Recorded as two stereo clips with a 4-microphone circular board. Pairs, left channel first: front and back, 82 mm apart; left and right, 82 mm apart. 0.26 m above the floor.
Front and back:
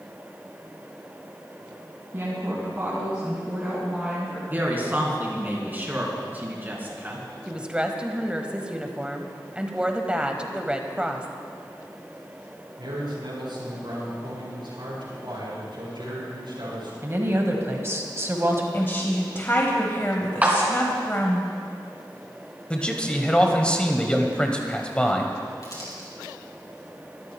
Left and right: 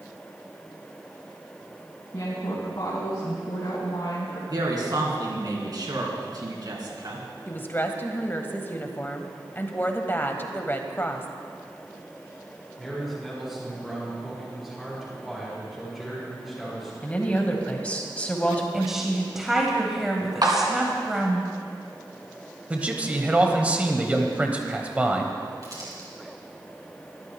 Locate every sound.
2.1 s a woman speaking: 125° left, 2.5 m; by 4.4 s 90° left, 3 m
4.5 s a woman speaking: 115° right, 2.5 m
7.5 s a woman speaking: 115° left, 1.1 m
12.8 s a man speaking: 175° right, 6 m
17.0 s a woman speaking: 150° left, 1.8 m
18.7 s a woman speaking: 10° right, 1.5 m
20.4 s a clap: 110° right, 3 m
22.7 s a man speaking: 50° right, 1.3 m
25.6 s crumpling: 45° right, 4 m